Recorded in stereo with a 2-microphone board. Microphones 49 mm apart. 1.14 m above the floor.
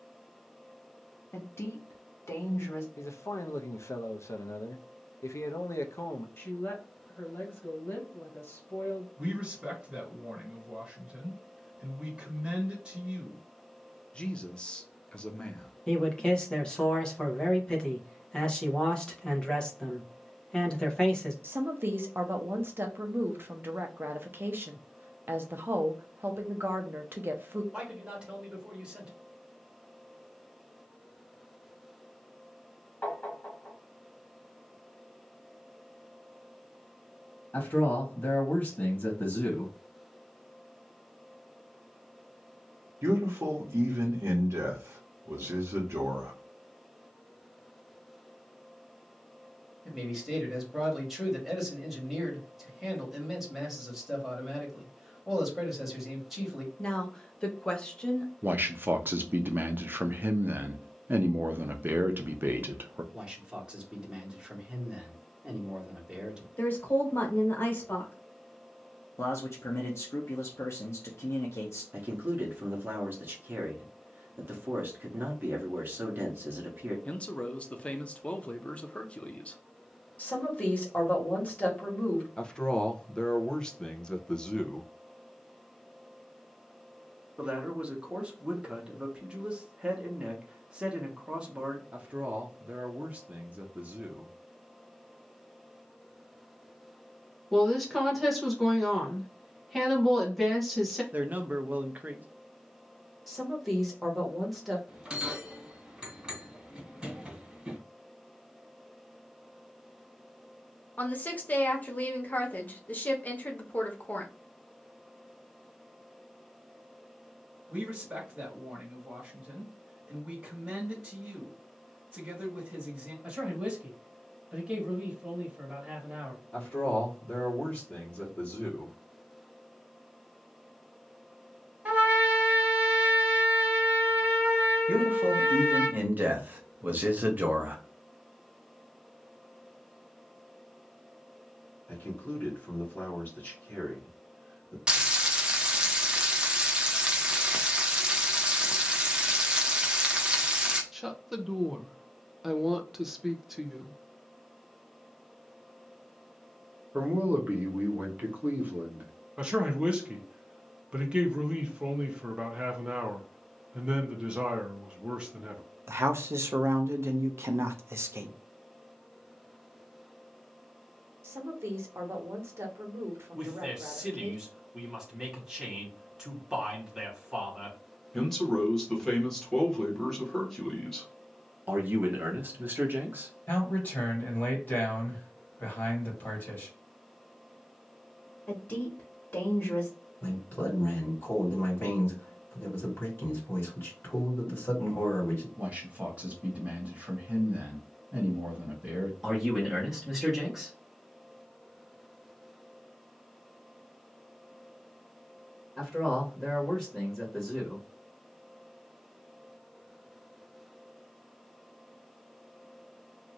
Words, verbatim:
A deep, dangerous... He's a fine-looking fellow, said another. If he had only a comb. She let her legs go limp like a spoiled... We respect that warning of Washington, and we commend it to you. Jesus as a man. He would kiss their sores for very pity as she washed and dressed them, and their faces. Some of these are but one step removed from direct gratification, as the hoe helping the gardener to get food. Why did you not tell me before you sent it? After all, there are worse things at the zoo. Beautiful even in death was Isadora. It may be stated as broadly true that Edison engineered to handle immense masses of stuff automatically, while his predecessors aimed chiefly... Now, the question... Why should foxes be demanded from him, then, any more than a bear to be baited? Or... Why should foxes be demanded from him, then, any more than a bear to... There is cold mutton in the icebox. Laws which permitted scrupulous persons to communicate. I concluded from the flowers that she carried that the forest could not be everywhere so dense as it appeared. Hence arose the famous twelve labors of Hercules. Some of these are but one step removed. After all, there are worse things at the zoo. The latter was a coarse woodcut of a pugilist's head and neck set in a crossbar. After all, there are worse things at the zoo. While this contest was going on, Hannibal advanced his... Their number will increase. Some of these are but one step... On the sixth day after leaving Carthage, the ship entered the port of Corinth. We respect that warning of Washington, and we commend it to you, together with his example. I tried whiskey, but it gave relief only for about half an hour. After all, there are worse things at the zoo. Beautiful even in death was Isadora. I concluded from the flowers that she carried that... Shut the door. I want to speak to you. From Willoughby we went to Cleveland. I tried whiskey, but it gave relief only for about half an hour, and then the desire was worse than ever. The house is surrounded and you cannot escape. Some of these are but one step removed from With their sinews, we must make a chain to bind their father. Hence arose the famous twelve labors of Hercules. Are you in earnest, Mister Jenks? Count returned and laid down behind the partition. A deep, dangerous... My blood ran cold in my veins, for there was a break in his voice which told of the sudden horror which... Why should foxes be demanded from him, then, any more than a bear? Are you in earnest, Mister Jenks? After all, there are worse things at the zoo.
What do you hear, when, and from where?
1.3 s a woman speaking: 55° left (ahead or behind), 0.7 m; by 2.9 s 60° left (ahead or behind), 1.2 m
3.0 s a man speaking: 75° left (ahead or behind), 0.5 m
6.4 s a woman speaking: 50° left (ahead or behind), 1.3 m
9.2 s a man speaking: 25° right (ahead or behind), 1.7 m
14.1 s a man speaking: 20° left (ahead or behind), 0.6 m
15.9 s a man speaking: 20° left (ahead or behind), 0.8 m
21.4 s a woman speaking: 50° right (ahead or behind), 0.5 m
27.7 s a man speaking: 15° right (ahead or behind), 1.5 m
33.0 s tapping: 45° left (ahead or behind), 1.3 m
37.5 s a man speaking: 40° left (ahead or behind), 1.8 m
43.0 s a man speaking: 75° right (ahead or behind), 0.8 m
49.9 s a man speaking: centre (ahead or behind), 1.4 m
56.8 s a woman speaking: 15° left (ahead or behind), 0.7 m
58.4 s a man speaking: 50° right (ahead or behind), 0.5 m
63.1 s a man speaking: 15° right (ahead or behind), 1.3 m
66.6 s a woman speaking: 45° left (ahead or behind), 1.2 m
69.2 s a man speaking: 65° left (ahead or behind), 0.7 m
71.9 s a man speaking: 50° right (ahead or behind), 0.9 m
77.0 s a man speaking: 25° left (ahead or behind), 0.6 m
80.2 s a woman speaking: 35° left (ahead or behind), 1.4 m
82.4 s a man speaking: 20° left (ahead or behind), 0.6 m
87.4 s a man speaking: 20° right (ahead or behind), 1.0 m
91.9 s a man speaking: 35° right (ahead or behind), 0.6 m
97.5 s a woman speaking: centre (ahead or behind), 0.8 m
101.1 s a man speaking: 35° right (ahead or behind), 0.5 m
103.3 s a woman speaking: 5° left (ahead or behind), 1.3 m
104.9 s a bell: 15° right (ahead or behind), 1.7 m
111.0 s a woman speaking: 35° left (ahead or behind), 0.8 m
117.7 s a man speaking: 35° right (ahead or behind), 1.3 m
123.2 s a man speaking: 20° right (ahead or behind), 1.6 m
126.5 s a man speaking: 30° left (ahead or behind), 1.3 m
131.8 s a trumpet: 30° right (ahead or behind), 1.5 m
134.9 s a man speaking: 40° right (ahead or behind), 0.9 m
141.9 s a man speaking: 45° left (ahead or behind), 1.5 m
144.9 s frying: 20° right (ahead or behind), 0.6 m
150.9 s a woman speaking: 5° right (ahead or behind), 0.5 m
156.9 s a man speaking: 40° right (ahead or behind), 1.0 m
159.4 s a man speaking: 20° right (ahead or behind), 0.7 m
165.9 s a man speaking: 60° right (ahead or behind), 0.5 m
171.2 s a woman speaking: 65° right (ahead or behind), 0.9 m
173.3 s a man speaking: 10° right (ahead or behind), 1.5 m
178.1 s a man speaking: 10° left (ahead or behind), 1.3 m
181.7 s a man speaking: 40° right (ahead or behind), 1.2 m
183.5 s a man speaking: 40° left (ahead or behind), 1.6 m
188.5 s a woman speaking: 45° left (ahead or behind), 1.0 m
190.2 s a man speaking: 50° left (ahead or behind), 1.6 m
195.6 s a man speaking: 20° right (ahead or behind), 1.7 m
199.2 s a man speaking: 5° right (ahead or behind), 1.0 m
205.8 s a man speaking: 10° left (ahead or behind), 1.3 m